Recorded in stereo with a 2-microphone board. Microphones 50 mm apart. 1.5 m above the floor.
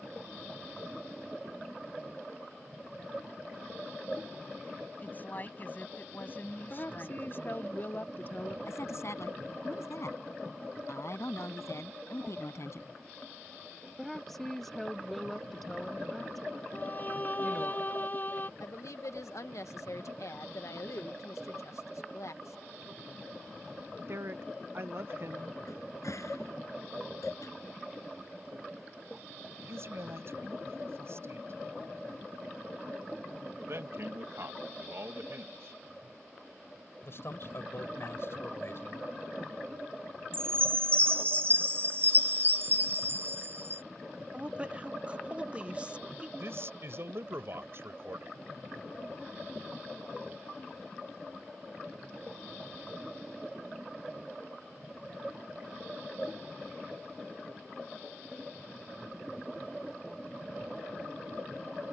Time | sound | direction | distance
5.0 | a woman speaking | 35° left (ahead or behind) | ?
6.7 | a woman speaking | 40° left (ahead or behind) | ?
8.7 | a woman speaking | 65° left (ahead or behind) | ?
14.0 | a woman speaking | 5° left (ahead or behind) | ?
16.7 | a violin | 40° left (ahead or behind) | ?
18.6 | a woman speaking | 90° left | ?
24.1 | a woman speaking | 55° right (ahead or behind) | ?
25.7 | a cupboard door | 85° left | ?
29.6 | a woman speaking | 60° right (ahead or behind) | ?
33.6 | a man speaking | 60° right (ahead or behind) | ?
37.0 | a man speaking | 55° left (ahead or behind) | ?
40.3 | a chime | 45° right (ahead or behind) | ?
44.3 | a woman speaking | 25° right (ahead or behind) | ?
46.4 | a man speaking | 55° right (ahead or behind) | ?